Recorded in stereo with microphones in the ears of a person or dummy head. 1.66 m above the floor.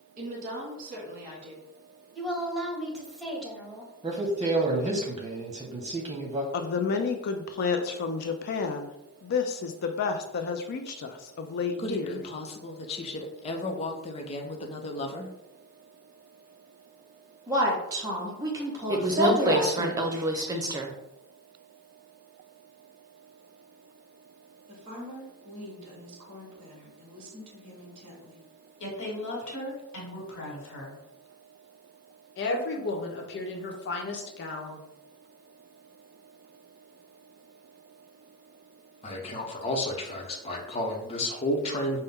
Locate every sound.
0.2 s a woman speaking: 40° right (ahead or behind), 1.8 m; by 1.6 s 50° right (ahead or behind), 2.5 m
2.1 s a woman speaking: centre (ahead or behind), 1.6 m
4.0 s a man speaking: 25° right (ahead or behind), 0.7 m
6.5 s a woman speaking: 50° left (ahead or behind), 0.5 m
11.8 s a woman speaking: 40° left (ahead or behind), 0.7 m
17.5 s a woman speaking: 15° right (ahead or behind), 1.3 m
18.9 s a woman speaking: 20° right (ahead or behind), 0.6 m
24.7 s a woman speaking: 30° right (ahead or behind), 1.8 m
28.8 s a woman speaking: 65° left (ahead or behind), 1.5 m
32.4 s a woman speaking: 65° left (ahead or behind), 0.9 m
39.0 s a man speaking: 40° left (ahead or behind), 0.9 m